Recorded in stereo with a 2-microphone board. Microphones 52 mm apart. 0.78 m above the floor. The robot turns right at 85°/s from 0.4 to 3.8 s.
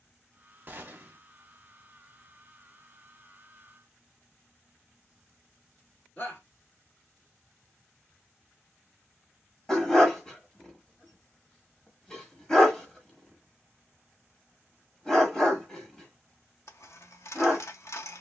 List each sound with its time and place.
0.7 s a gunshot: 120° right, 0.8 m; by 1.2 s 75° right, 0.8 m
6.2 s a shout: 30° left (ahead or behind), 2 m
9.7 s a dog barking: 15° left (ahead or behind), 0.9 m
16.7 s a dropped coin: 65° left (ahead or behind), 0.5 m